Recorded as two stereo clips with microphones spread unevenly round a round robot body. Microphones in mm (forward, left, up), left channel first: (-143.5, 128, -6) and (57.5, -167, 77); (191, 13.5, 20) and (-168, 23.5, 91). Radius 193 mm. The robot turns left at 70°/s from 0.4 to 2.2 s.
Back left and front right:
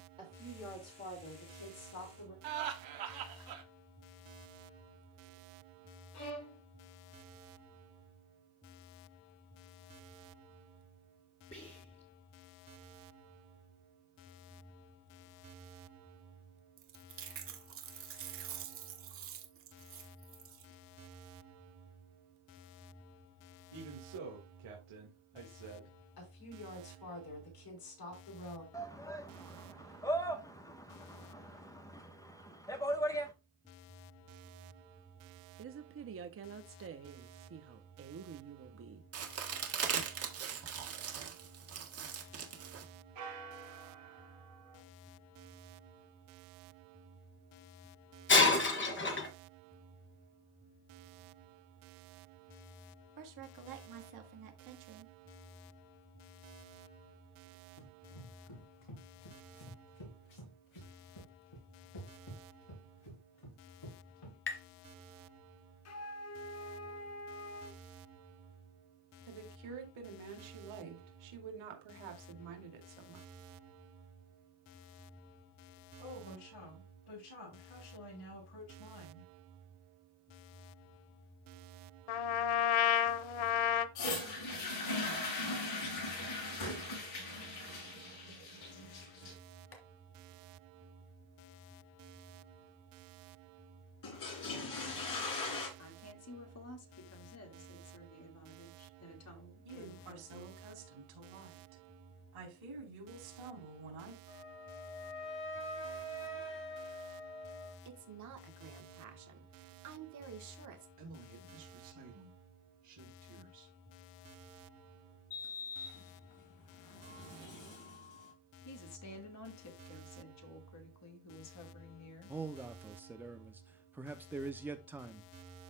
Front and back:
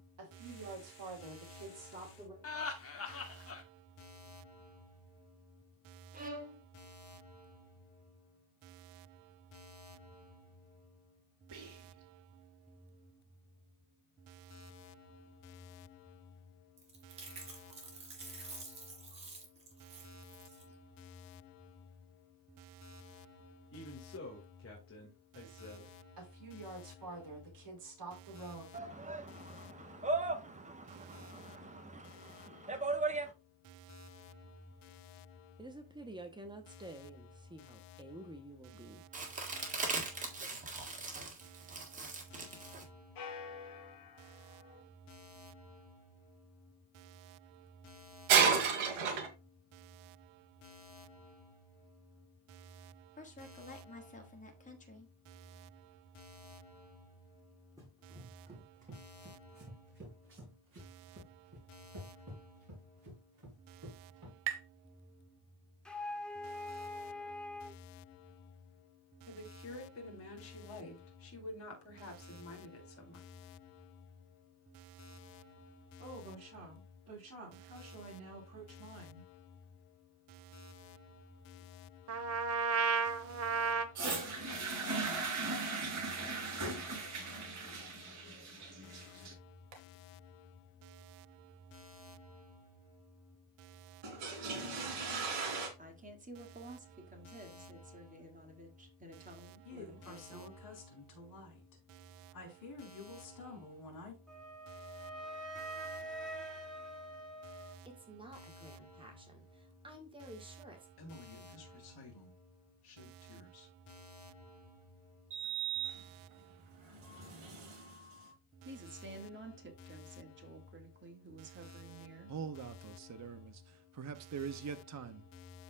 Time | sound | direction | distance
0.2 | a woman speaking | 135° right | 2.0 m
2.4 | laughter | 30° right | 1.8 m
6.1 | a violin | 105° left | 1.7 m
11.5 | whispering | 175° right | 1.7 m
16.8 | chewing | 110° right | 1.8 m
23.7 | a man speaking | 50° right | 1.9 m
26.2 | a woman speaking | 145° left | 5 m
28.7 | a shout | 110° left | 1.0 m
35.6 | a woman speaking | 95° right | 0.8 m
39.1 | a crack | 110° right | 1.7 m
43.1 | a bell | 35° right | 3.5 m
48.3 | breaking glass | 175° right | 1.6 m
53.2 | a woman speaking | 40° right | 1.4 m
57.8 | running footsteps | 100° left | 3 m
64.5 | tapping | 175° right | 0.9 m
65.8 | a flute | 80° left | 0.8 m
69.3 | a woman speaking | 45° right | 2.5 m
76.0 | a woman speaking | 125° left | 6 m
82.1 | a trumpet | 130° left | 0.7 m
84.0 | a toilet flushing | 135° left | 6.5 m
89.7 | tapping | straight behind | 2.5 m
94.0 | a toilet flushing | 160° left | 3 m
95.8 | a woman speaking | 105° left | 1.8 m
99.7 | a woman speaking | 40° right | 4 m
104.3 | a flute | 80° left | 2.5 m
107.8 | a woman speaking | 100° right | 1.5 m
111.0 | a man speaking | 10° right | 2 m
115.3 | a sliding door | 160° left | 2.5 m
118.7 | a woman speaking | 115° left | 1.7 m
122.3 | a man speaking | 155° right | 0.6 m